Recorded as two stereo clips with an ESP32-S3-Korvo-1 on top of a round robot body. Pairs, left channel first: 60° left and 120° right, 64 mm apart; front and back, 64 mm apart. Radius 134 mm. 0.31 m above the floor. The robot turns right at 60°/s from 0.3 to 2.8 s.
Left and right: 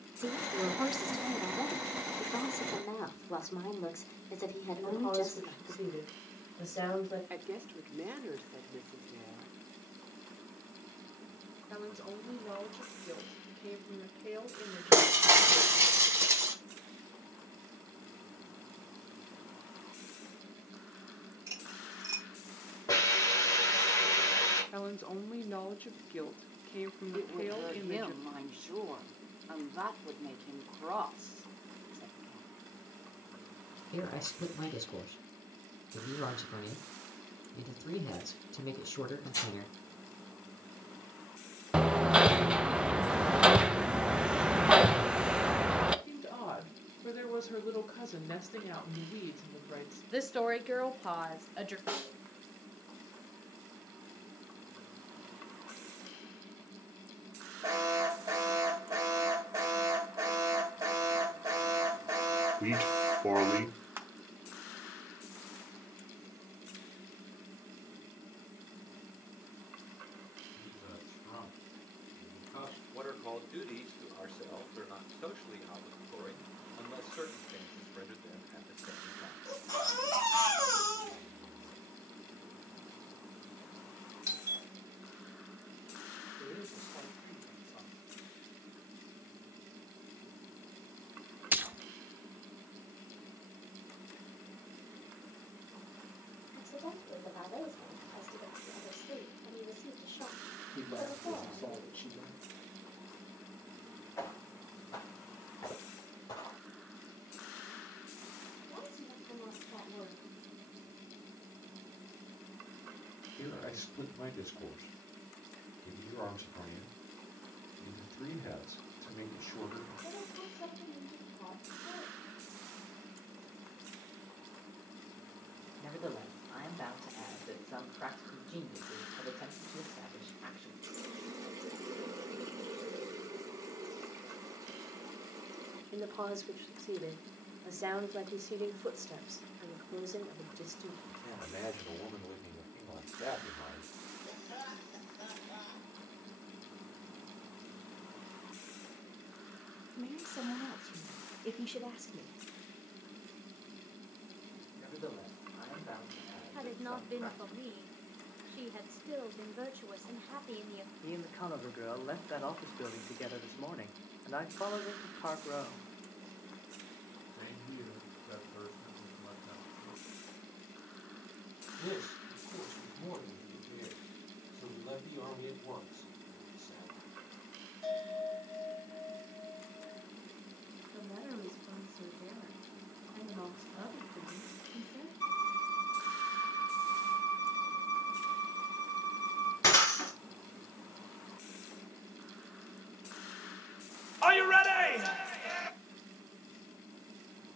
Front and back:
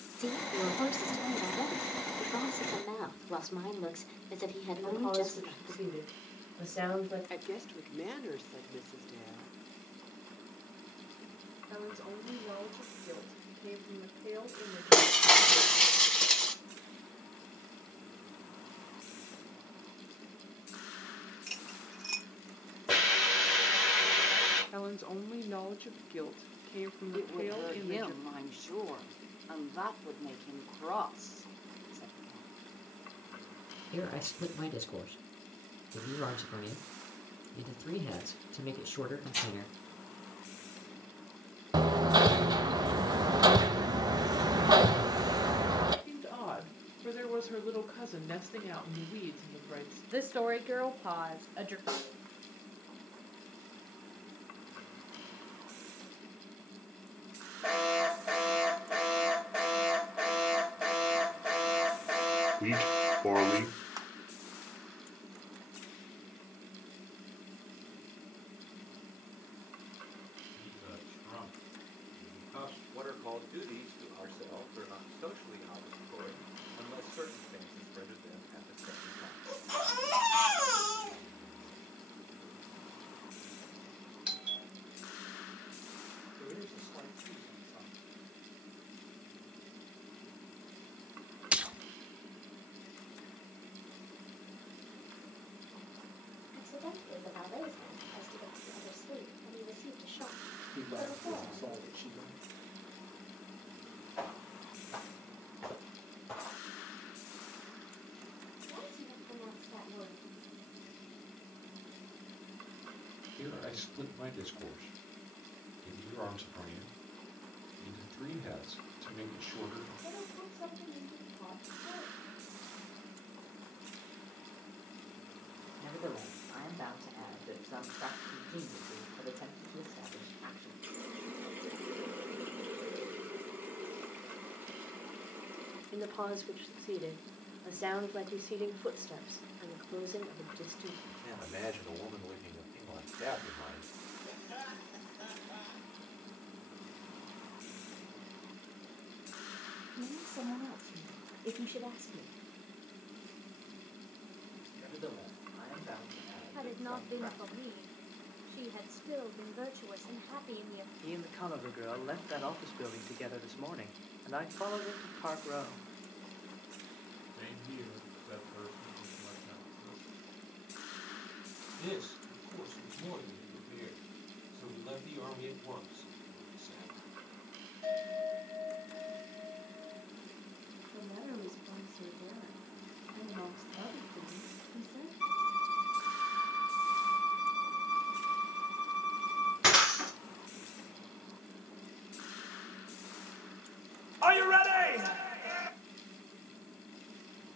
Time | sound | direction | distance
0.2 | a woman speaking | 75° right | 1.5 m
4.8 | a woman speaking | 75° left | 4 m
7.3 | a woman speaking | 90° right | 1.0 m
11.7 | a woman speaking | 155° left | 2.0 m
14.9 | breaking glass | 80° right | 1.2 m
21.5 | cutlery clinking | 90° right | 1.6 m
22.9 | a hiss | 90° left | 6 m
24.7 | a woman speaking | 30° left | 0.9 m
27.1 | a woman speaking | 90° right | 0.9 m
33.9 | a man speaking | 50° left | 2 m
39.2 | tearing paper | 80° left | 6.5 m
41.7 | hammering | 165° left | 0.5 m
46.0 | a woman speaking | 55° left | 2.5 m
50.1 | a woman speaking | 160° left | 0.9 m
51.9 | a snare drum | 175° right | 3 m
57.6 | an alarm | 100° right | 1.6 m
62.6 | a man speaking | 125° right | 1.5 m
64.0 | crushing | 175° right | 1.2 m
70.6 | a man speaking | 70° left | 5 m
72.9 | a man speaking | 135° left | 2 m
79.5 | a baby crying | 80° left | 7 m
84.3 | a doorbell | 110° right | 1.8 m
86.4 | a man speaking | 105° left | 5 m
91.5 | a splash | 130° right | 0.7 m
96.5 | a woman speaking | 80° left | 5 m
100.7 | a man speaking | 125° left | 3.5 m
104.2 | footsteps | 100° left | 4.5 m
108.7 | a woman speaking | 105° left | 3 m
113.4 | a man speaking | 100° left | 6 m
120.0 | a woman speaking | 70° left | 1.9 m
125.8 | a man speaking | 140° left | 3 m
130.8 | a running tap | 120° right | 1.1 m
135.9 | a woman speaking | 120° right | 1.5 m
141.1 | a man speaking | 100° left | 6 m
144.2 | laughter | 65° left | 6 m
150.0 | a woman speaking | 150° left | 1.1 m
154.8 | a man speaking | 105° left | 4.5 m
156.5 | a woman speaking | 160° right | 1.2 m
161.0 | a man speaking | 90° left | 1.3 m
167.3 | a man speaking | 75° left | 6.5 m
171.8 | a man speaking | 80° left | 7 m
177.8 | a bell | 155° left | 2 m
180.9 | a woman speaking | 175° right | 3.5 m
185.2 | a violin | 95° left | 5.5 m
189.6 | breaking glass | 100° left | 3 m
194.2 | a shout | 145° left | 1.7 m